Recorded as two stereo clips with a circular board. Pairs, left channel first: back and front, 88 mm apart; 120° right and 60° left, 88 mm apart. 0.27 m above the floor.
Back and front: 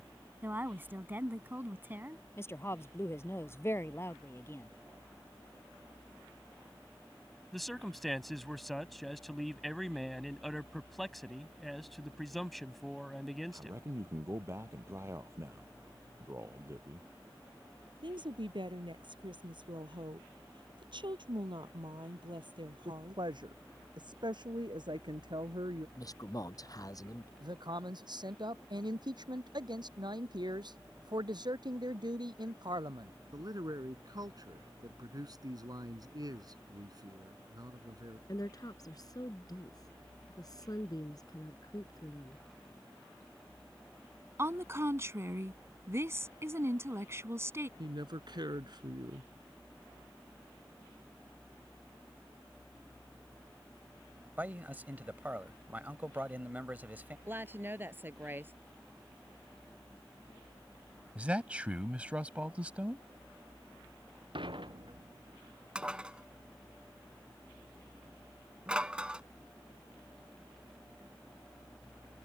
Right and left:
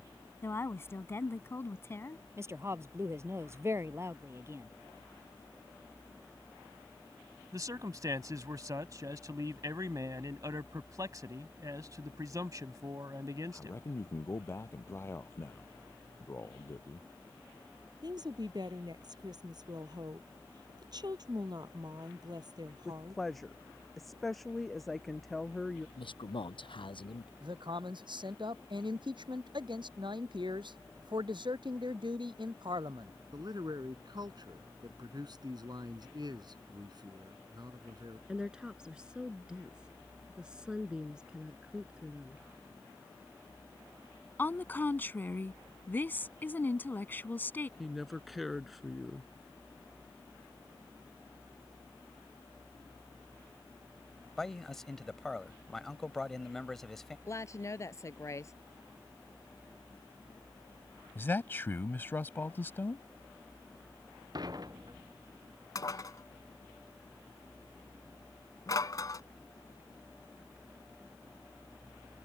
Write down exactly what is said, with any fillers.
though I was still deadly cold with terror. Mister Hobbs blew his nose very loudly again. The circumstances were such as to leave every man in utter perplexity as to the presumption for and against him. I reckon you can go back and dry off now, drawled Bippy. Things will be better next Christmas, we'll hope. The children will not mind, bless their hearts. With pleasure, especially as I can tell her you... Miss Grammont has in the Commons sent up an impeachment against nine peers for deserting their duty in Parliament. The literary culture that produced these lines is, we fear, not of a very... And their tops are so dense, the sunbeams cannot creep through them. On the contrary, this is an intellectual statement. He never cared for you. Inviting us into the parlor, my uncle brought in the members of his family. Glad to know that, said Grace. Is that true, Mister Osbaldistone?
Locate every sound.
0.4 s a woman speaking: 65° right
2.4 s a woman speaking: 120° left
7.5 s a man speaking: 90° left
13.5 s a man speaking: 60° right
18.0 s a woman speaking: 25° left
22.9 s a woman speaking: 30° right
26.0 s a man speaking: 135° right
27.4 s a man speaking: 35° left
33.3 s a man speaking: 35° left
38.3 s a woman speaking: 140° left
44.4 s a woman speaking: 55° right
47.8 s a woman speaking: 30° right
54.4 s a man speaking: 40° right
57.3 s a woman speaking: 65° right
61.1 s a man speaking: 70° right
64.3 s dishes clattering: 20° left
65.8 s dishes clattering: 80° right